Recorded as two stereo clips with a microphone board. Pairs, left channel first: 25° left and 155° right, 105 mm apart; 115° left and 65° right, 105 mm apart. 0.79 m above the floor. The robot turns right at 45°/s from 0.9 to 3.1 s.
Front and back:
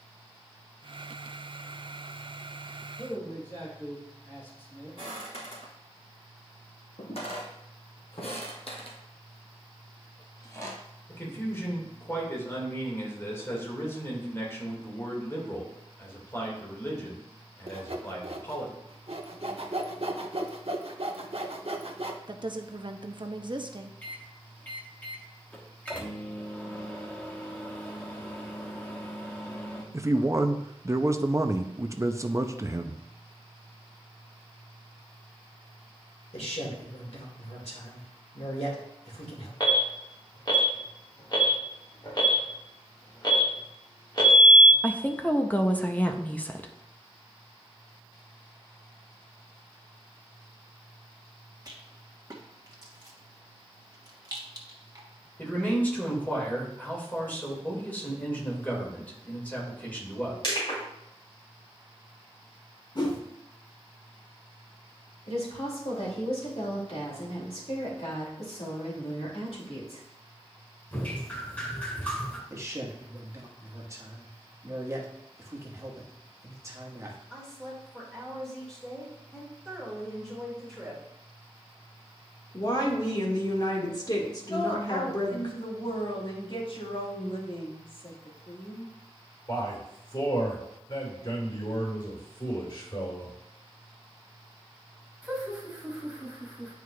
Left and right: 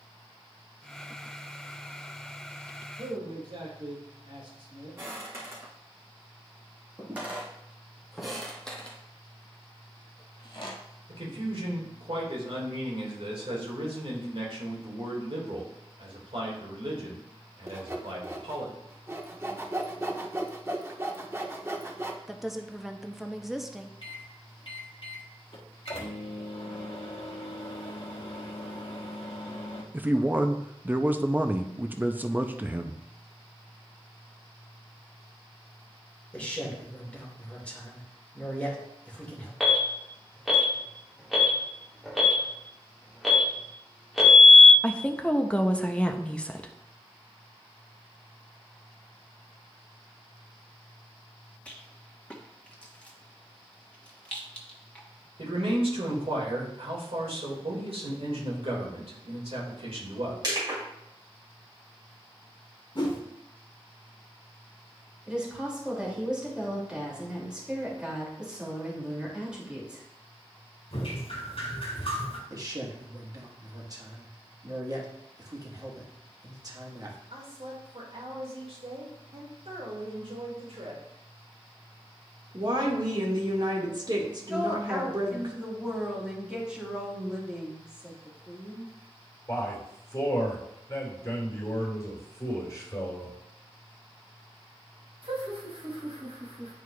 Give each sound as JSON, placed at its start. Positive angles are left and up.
{"t": 3.0, "sound": "a man speaking", "azimuth_deg": -50, "distance_m": 3.5}
{"t": 5.0, "sound": "footsteps", "azimuth_deg": -5, "distance_m": 3.5}
{"t": 11.1, "sound": "a man speaking", "azimuth_deg": -40, "distance_m": 2.0}
{"t": 17.7, "sound": "sawing", "azimuth_deg": -135, "distance_m": 0.8}
{"t": 22.3, "sound": "a woman speaking", "azimuth_deg": -155, "distance_m": 0.6}
{"t": 24.0, "sound": "a microwave", "azimuth_deg": 95, "distance_m": 1.4}
{"t": 29.9, "sound": "a man speaking", "azimuth_deg": -125, "distance_m": 0.5}
{"t": 36.3, "sound": "a man speaking", "azimuth_deg": 35, "distance_m": 2.0}
{"t": 39.6, "sound": "an alarm", "azimuth_deg": 20, "distance_m": 1.5}
{"t": 44.8, "sound": "a woman speaking", "azimuth_deg": 60, "distance_m": 0.6}
{"t": 51.6, "sound": "a rattle", "azimuth_deg": -175, "distance_m": 1.2}
{"t": 55.4, "sound": "a man speaking", "azimuth_deg": -50, "distance_m": 2.5}
{"t": 60.4, "sound": "crushing", "azimuth_deg": -20, "distance_m": 3.5}
{"t": 63.0, "sound": "a whoosh", "azimuth_deg": 70, "distance_m": 1.1}
{"t": 65.3, "sound": "a woman speaking", "azimuth_deg": 15, "distance_m": 2.5}
{"t": 70.9, "sound": "dripping", "azimuth_deg": 95, "distance_m": 1.6}
{"t": 72.5, "sound": "a man speaking", "azimuth_deg": -105, "distance_m": 1.4}
{"t": 77.3, "sound": "a woman speaking", "azimuth_deg": -60, "distance_m": 2.0}
{"t": 82.5, "sound": "a woman speaking", "azimuth_deg": -25, "distance_m": 1.8}
{"t": 84.5, "sound": "a woman speaking", "azimuth_deg": 10, "distance_m": 1.6}
{"t": 89.5, "sound": "a man speaking", "azimuth_deg": 60, "distance_m": 3.0}
{"t": 95.2, "sound": "laughter", "azimuth_deg": -70, "distance_m": 3.5}